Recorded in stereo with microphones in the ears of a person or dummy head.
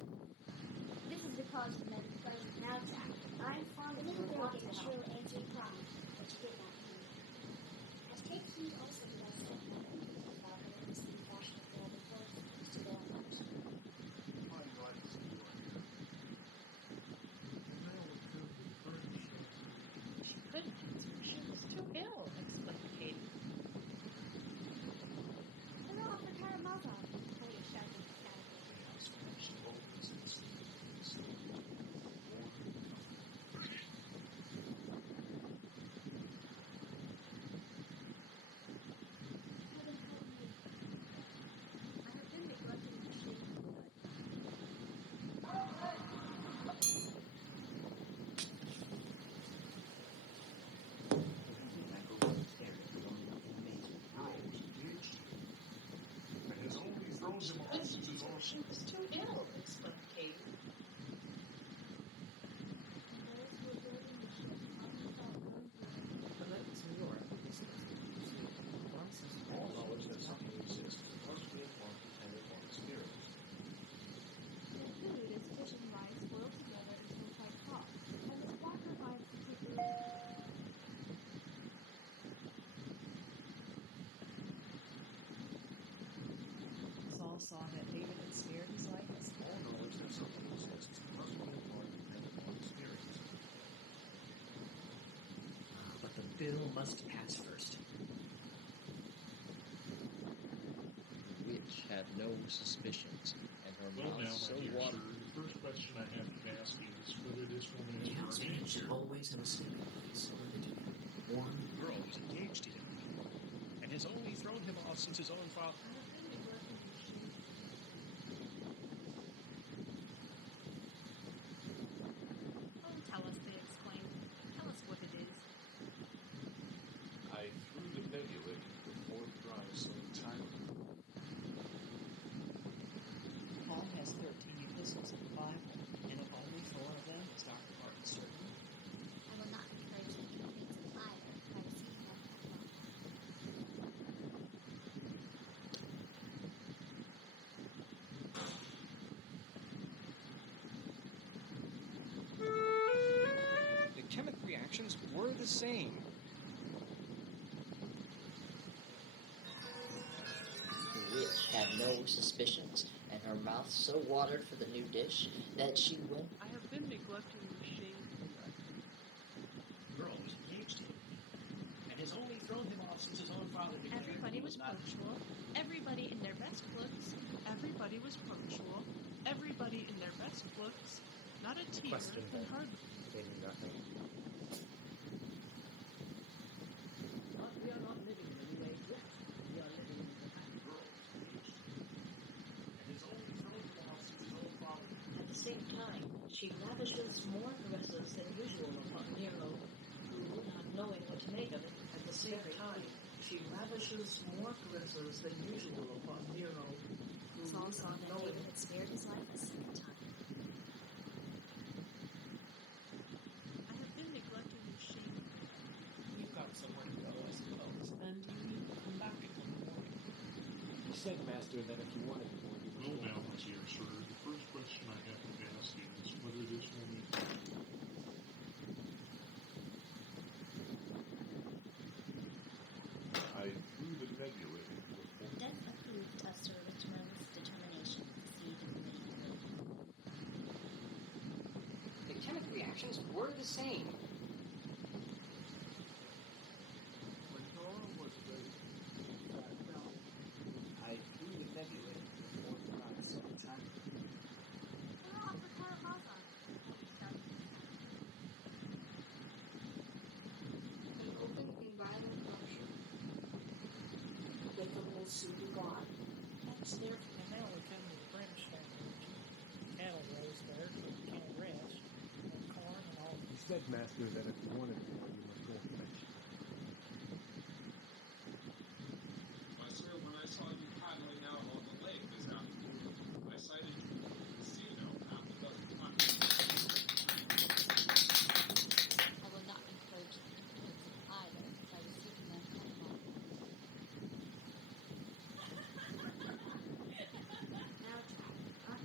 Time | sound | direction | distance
1.0 | a woman speaking | 10° right (ahead or behind) | 0.5 m
2.6 | a woman speaking | 10° right (ahead or behind) | 3 m
4.0 | a woman speaking | 20° left (ahead or behind) | 3.5 m
8.1 | a woman speaking | 45° left (ahead or behind) | 5.5 m
14.5 | a man speaking | 20° left (ahead or behind) | 3.5 m
17.7 | a man speaking | 65° left (ahead or behind) | 1.2 m
20.2 | a woman speaking | 10° right (ahead or behind) | 1.4 m
25.9 | a woman speaking | 45° right (ahead or behind) | 0.6 m
28.6 | a man speaking | 50° left (ahead or behind) | 6 m
33.5 | laughter | 15° left (ahead or behind) | 3.5 m
39.7 | a woman speaking | 60° left (ahead or behind) | 4 m
42.0 | a woman speaking | 55° left (ahead or behind) | 1.3 m
45.4 | a shout | 5° left (ahead or behind) | 3 m
46.8 | a chime | 35° right (ahead or behind) | 1.9 m
48.4 | tapping | 60° right (ahead or behind) | 0.8 m
51.5 | a man speaking | 80° left | 3.5 m
54.1 | a man speaking | 20° right (ahead or behind) | 4 m
57.4 | a woman speaking | 55° left (ahead or behind) | 6 m
63.1 | a woman speaking | 55° left (ahead or behind) | 1.5 m
66.4 | a man speaking | 60° right (ahead or behind) | 0.9 m
69.5 | a man speaking | 30° left (ahead or behind) | 5 m
74.8 | a woman speaking | 75° left (ahead or behind) | 0.6 m
79.7 | a ringtone | 20° right (ahead or behind) | 1.1 m
87.1 | a woman speaking | 15° right (ahead or behind) | 1.2 m
89.4 | a man speaking | 55° left (ahead or behind) | 1.2 m
95.7 | a man speaking | 45° left (ahead or behind) | 1.2 m
101.2 | a man speaking | 45° left (ahead or behind) | 0.5 m
103.9 | a man speaking | 25° left (ahead or behind) | 4 m
108.0 | a man speaking | 70° right (ahead or behind) | 2 m
111.8 | a man speaking | 55° left (ahead or behind) | 0.7 m
115.8 | a woman speaking | 80° left | 1.9 m
122.8 | a woman speaking | 60° left (ahead or behind) | 0.9 m
127.2 | a man speaking | 5° left (ahead or behind) | 2.5 m
133.7 | a woman speaking | 40° left (ahead or behind) | 1.2 m
139.3 | a woman speaking | 80° right | 1.6 m
145.7 | a clap | 20° left (ahead or behind) | 2.0 m
148.3 | a gunshot | 70° left (ahead or behind) | 2 m
152.4 | a flute | 60° left (ahead or behind) | 0.7 m
154.0 | a man speaking | 35° right (ahead or behind) | 0.6 m
159.4 | a chime | 10° right (ahead or behind) | 4.5 m
160.9 | a man speaking | 40° right (ahead or behind) | 1.7 m
166.4 | a woman speaking | 10° right (ahead or behind) | 0.6 m
169.9 | a man speaking | 55° left (ahead or behind) | 2.5 m
173.9 | a woman speaking | 55° left (ahead or behind) | 0.6 m
177.4 | a woman speaking | 75° left (ahead or behind) | 0.6 m
181.8 | a man speaking | 45° right (ahead or behind) | 1.0 m
184.5 | a snare drum | 25° right (ahead or behind) | 1.1 m
187.4 | a man speaking | 60° left (ahead or behind) | 0.8 m
190.6 | a man speaking | 5° right (ahead or behind) | 3.5 m
195.1 | a woman speaking | 35° left (ahead or behind) | 4.5 m
201.9 | a woman speaking | 15° right (ahead or behind) | 4 m
207.4 | a woman speaking | 65° left (ahead or behind) | 1.2 m
213.7 | a woman speaking | 60° left (ahead or behind) | 0.8 m
216.1 | a woman speaking | 45° right (ahead or behind) | 1.8 m
220.9 | a man speaking | 5° right (ahead or behind) | 1.6 m
222.8 | a man speaking | centre (ahead or behind) | 3.5 m
227.1 | a door slam | 50° left (ahead or behind) | 0.9 m
233.3 | a man speaking | 10° left (ahead or behind) | 1.3 m
235.4 | a woman speaking | 55° left (ahead or behind) | 1.5 m
242.1 | a man speaking | 20° left (ahead or behind) | 4.5 m
247.3 | a man speaking | 20° right (ahead or behind) | 2 m
250.8 | a man speaking | 10° left (ahead or behind) | 3 m
255.0 | a woman speaking | 80° left | 1.4 m
261.0 | a woman speaking | 60° left (ahead or behind) | 5 m
264.6 | a woman speaking | 25° right (ahead or behind) | 4 m
267.2 | a man speaking | 40° right (ahead or behind) | 0.8 m
273.3 | a man speaking | 55° left (ahead or behind) | 0.5 m
279.6 | a man speaking | 60° left (ahead or behind) | 2.5 m
286.0 | a clap | 50° left (ahead or behind) | 0.6 m
289.2 | a woman speaking | 20° left (ahead or behind) | 0.9 m
295.4 | laughter | 30° right (ahead or behind) | 3.5 m
297.8 | a woman speaking | 60° right (ahead or behind) | 3 m